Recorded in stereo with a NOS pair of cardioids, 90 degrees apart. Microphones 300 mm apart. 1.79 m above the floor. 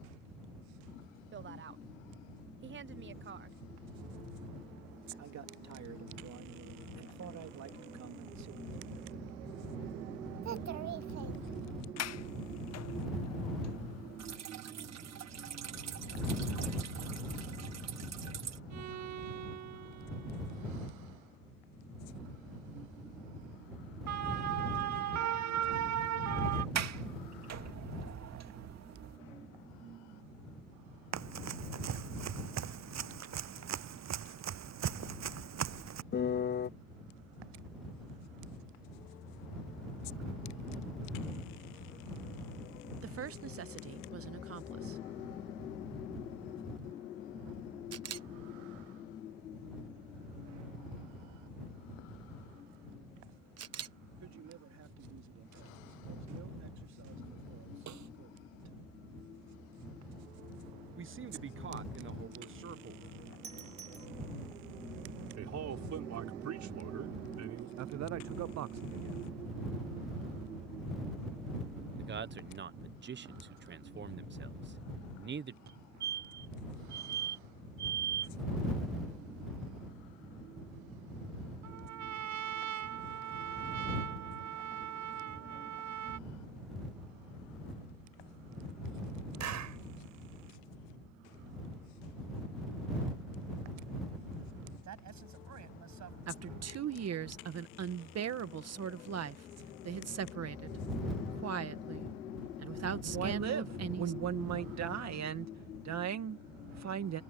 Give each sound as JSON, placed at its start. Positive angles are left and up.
{"t": 1.3, "sound": "a woman speaking", "azimuth_deg": -40}
{"t": 5.2, "sound": "a man speaking", "azimuth_deg": -65}
{"t": 10.4, "sound": "a child speaking", "azimuth_deg": -65}
{"t": 12.0, "sound": "a sliding door", "azimuth_deg": 60}
{"t": 14.2, "sound": "dripping", "azimuth_deg": -60}
{"t": 18.7, "sound": "a violin", "azimuth_deg": -70}
{"t": 24.1, "sound": "a siren", "azimuth_deg": -70}
{"t": 26.8, "sound": "a sliding door", "azimuth_deg": -60}
{"t": 31.1, "sound": "running footsteps", "azimuth_deg": -65}
{"t": 36.1, "sound": "a piano", "azimuth_deg": 35}
{"t": 43.0, "sound": "a woman speaking", "azimuth_deg": -50}
{"t": 47.9, "sound": "a camera shutter", "azimuth_deg": -55}
{"t": 54.2, "sound": "a man speaking", "azimuth_deg": -65}
{"t": 57.9, "sound": "a snare drum", "azimuth_deg": -70}
{"t": 60.9, "sound": "a man speaking", "azimuth_deg": -45}
{"t": 63.4, "sound": "a doorbell", "azimuth_deg": -65}
{"t": 65.4, "sound": "a man speaking", "azimuth_deg": -65}
{"t": 67.8, "sound": "a man speaking", "azimuth_deg": -60}
{"t": 72.0, "sound": "a man speaking", "azimuth_deg": -40}
{"t": 75.7, "sound": "a fire alarm", "azimuth_deg": -65}
{"t": 81.6, "sound": "a trumpet", "azimuth_deg": -65}
{"t": 89.4, "sound": "a clap", "azimuth_deg": -65}
{"t": 94.8, "sound": "a man speaking", "azimuth_deg": -70}
{"t": 96.3, "sound": "a woman speaking", "azimuth_deg": -55}
{"t": 103.1, "sound": "a woman speaking", "azimuth_deg": -60}